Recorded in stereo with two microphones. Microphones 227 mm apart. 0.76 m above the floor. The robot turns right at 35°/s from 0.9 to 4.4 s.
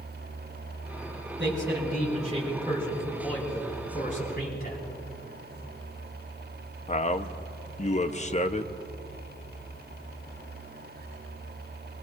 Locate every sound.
1.4 s a man speaking: 60° right, 4.5 m; by 4.8 s 45° left, 4.5 m
6.9 s a man speaking: 30° left (ahead or behind), 0.5 m